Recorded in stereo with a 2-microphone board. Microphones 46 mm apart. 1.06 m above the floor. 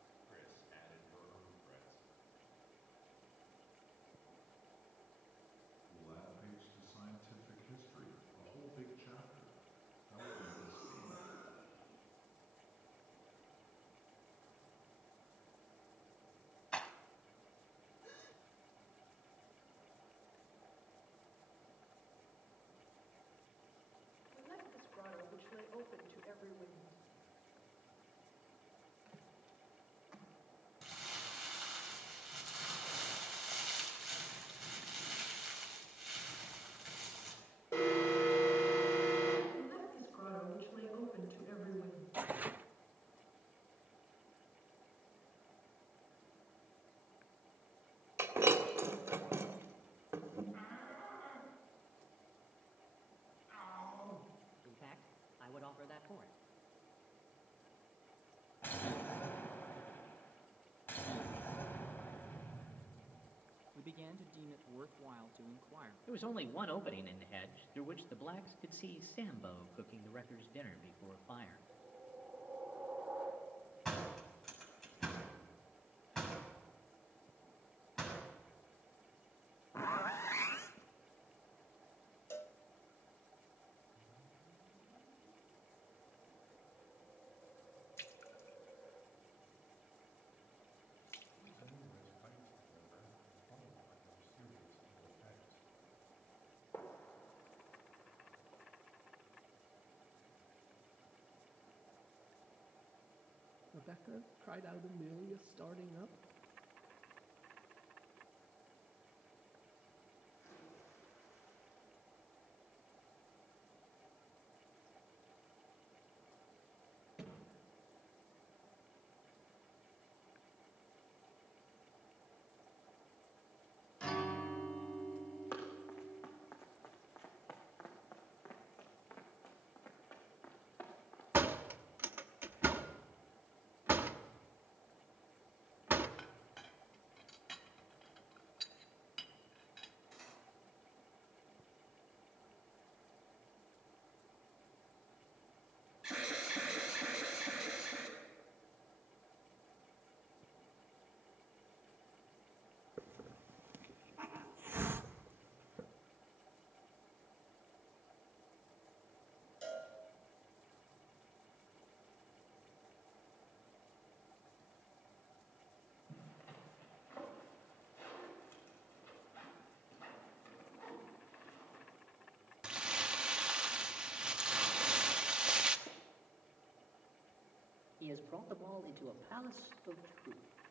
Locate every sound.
0.3 s a man speaking: 60° left (ahead or behind), 4 m
5.9 s a man speaking: 55° left (ahead or behind), 9 m
10.2 s a cough: 50° left (ahead or behind), 5.5 m
16.7 s a rattle: 25° left (ahead or behind), 1.0 m
18.0 s a gasp: 50° left (ahead or behind), 2 m
24.3 s a woman speaking: 40° left (ahead or behind), 3.5 m
29.1 s footsteps: 15° right (ahead or behind), 6.5 m
30.8 s crumpling: centre (ahead or behind), 5 m
37.7 s an alarm: 75° left (ahead or behind), 6.5 m
39.5 s a woman speaking: 60° left (ahead or behind), 9 m
42.1 s tearing paper: 40° right (ahead or behind), 0.6 m
48.2 s breaking glass: 90° right, 1.9 m
50.5 s a shout: 35° left (ahead or behind), 9.5 m
54.6 s a man speaking: 20° left (ahead or behind), 1.3 m
58.6 s an explosion: 50° left (ahead or behind), 2 m
63.8 s a man speaking: 40° right (ahead or behind), 0.7 m
66.1 s a man speaking: 40° left (ahead or behind), 1.2 m
71.7 s a whoosh: 20° right (ahead or behind), 6.5 m
73.8 s a door slam: 10° left (ahead or behind), 7 m
79.7 s a zipper: 80° left, 0.6 m
82.3 s a cowbell: 70° left (ahead or behind), 0.9 m
84.0 s a whoosh: 70° left (ahead or behind), 8.5 m
88.0 s a splash: 75° left (ahead or behind), 0.8 m
91.4 s a man speaking: 50° left (ahead or behind), 5 m
96.7 s a gunshot: 70° left (ahead or behind), 4.5 m
103.7 s a woman speaking: 30° right (ahead or behind), 0.8 m
110.3 s a splash: 85° left, 8 m
117.2 s a thud: 5° right (ahead or behind), 5 m
124.0 s a guitar: 20° left (ahead or behind), 3.5 m
125.5 s running footsteps: 60° left (ahead or behind), 4 m
131.3 s a door slam: 55° right (ahead or behind), 1.0 m
136.2 s a clink: 5° left (ahead or behind), 1.5 m
140.1 s cutlery clinking: centre (ahead or behind), 3.5 m
146.0 s an alarm: 10° right (ahead or behind), 7 m
153.0 s a hiss: 55° right (ahead or behind), 0.8 m
159.6 s a cowbell: 20° left (ahead or behind), 8 m
166.1 s a zipper: 60° left (ahead or behind), 6.5 m
172.6 s crumpling: 20° right (ahead or behind), 1.4 m
175.9 s a gunshot: 70° left (ahead or behind), 2.5 m
178.0 s a man speaking: 75° right (ahead or behind), 1.8 m